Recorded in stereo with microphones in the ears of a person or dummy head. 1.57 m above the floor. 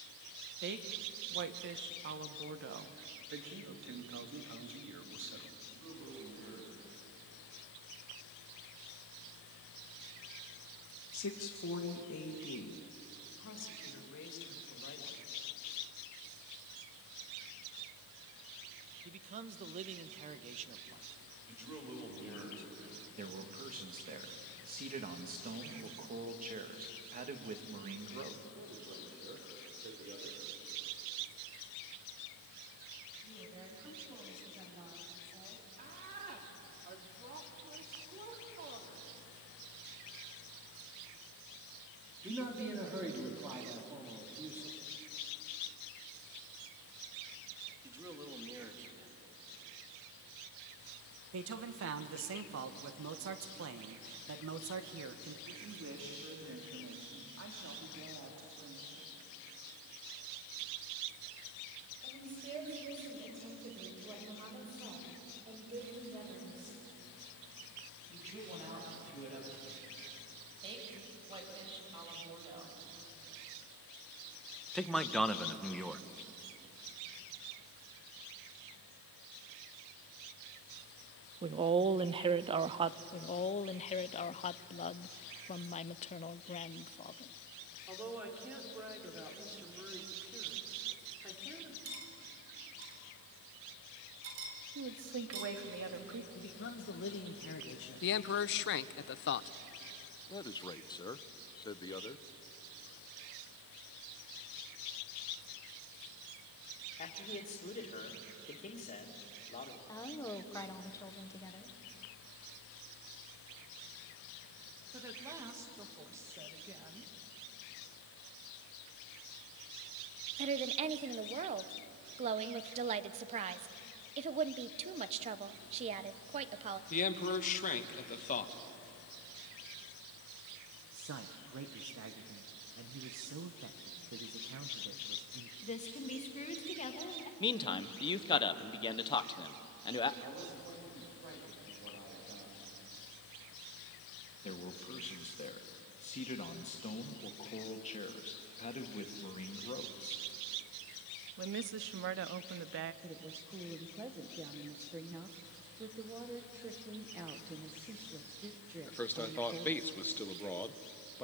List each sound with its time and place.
0.6 s a woman speaking: 60° right (ahead or behind), 1.4 m
3.3 s a man speaking: 65° right (ahead or behind), 2.5 m
5.6 s a man speaking: 75° right (ahead or behind), 7 m
11.1 s a woman speaking: 75° left (ahead or behind), 1.8 m
13.4 s a woman speaking: 70° left (ahead or behind), 3 m
19.1 s a man speaking: 40° right (ahead or behind), 1.2 m
21.5 s a man speaking: 15° right (ahead or behind), 6.5 m
23.2 s a man speaking: 45° right (ahead or behind), 2 m
28.6 s a man speaking: 50° right (ahead or behind), 4 m
33.2 s a woman speaking: 30° right (ahead or behind), 9.5 m
35.8 s a woman speaking: 45° right (ahead or behind), 3.5 m
42.2 s a man speaking: 10° right (ahead or behind), 3 m
47.8 s a man speaking: 15° right (ahead or behind), 2.5 m
51.3 s a man speaking: 70° right (ahead or behind), 1.5 m
55.5 s a woman speaking: 75° right (ahead or behind), 3 m
62.0 s a woman speaking: 35° right (ahead or behind), 7 m
68.1 s a man speaking: 35° right (ahead or behind), 9.5 m
70.6 s a woman speaking: 25° right (ahead or behind), 7 m
74.8 s a man speaking: centre (ahead or behind), 1.0 m
81.4 s a woman speaking: 30° right (ahead or behind), 0.6 m
83.1 s a woman speaking: 40° left (ahead or behind), 0.5 m
87.9 s a woman speaking: 10° right (ahead or behind), 4 m
91.8 s cutlery clinking: 75° right (ahead or behind), 3.5 m
94.8 s a woman speaking: 70° right (ahead or behind), 2.5 m
96.3 s a man speaking: 70° left (ahead or behind), 1.5 m
98.0 s a man speaking: 65° left (ahead or behind), 0.7 m
100.3 s a man speaking: 20° left (ahead or behind), 0.6 m
107.0 s a man speaking: 35° left (ahead or behind), 1.9 m
109.9 s a woman speaking: 15° left (ahead or behind), 1.3 m
114.9 s a woman speaking: 15° right (ahead or behind), 2.5 m
120.4 s a woman speaking: 35° right (ahead or behind), 1.0 m
126.9 s a man speaking: 45° left (ahead or behind), 1.6 m
130.9 s a man speaking: 90° right, 1.3 m
135.6 s a woman speaking: 35° left (ahead or behind), 1.6 m
137.4 s a man speaking: 25° left (ahead or behind), 1.0 m
140.2 s a man speaking: 65° right (ahead or behind), 7.5 m
144.4 s a man speaking: 35° left (ahead or behind), 1.6 m
151.4 s a woman speaking: 60° right (ahead or behind), 0.6 m
153.0 s a woman speaking: 15° right (ahead or behind), 1.5 m
158.9 s a man speaking: 10° left (ahead or behind), 1.3 m